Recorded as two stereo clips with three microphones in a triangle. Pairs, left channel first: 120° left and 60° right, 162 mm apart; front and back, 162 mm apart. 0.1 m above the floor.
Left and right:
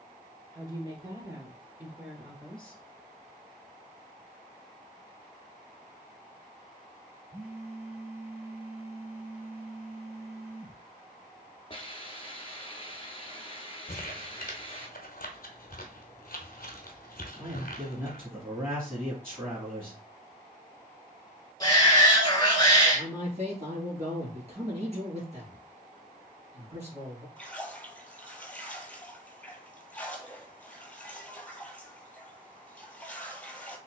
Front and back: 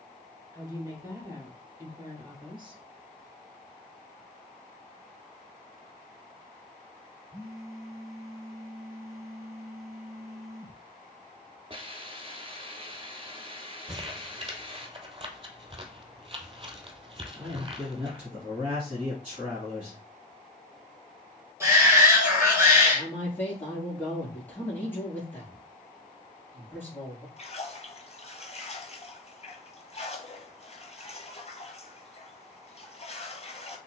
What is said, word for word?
How do you make that out? Inquired Athos. I have given up to the veracity of travelers. By my faith, I will go and become an angel with them. And Percival...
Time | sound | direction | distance
0.5 | a woman speaking | 115° right | 2.0 m
7.3 | a phone buzzing | 125° right | 0.8 m
11.7 | a hiss | 150° left | 0.7 m
13.9 | crumpling | 130° left | 0.9 m
17.4 | a man speaking | 135° right | 2 m
21.6 | a shout | 135° left | 1.8 m
22.9 | a man speaking | 75° right | 2.0 m
27.4 | a splash | 40° left | 0.7 m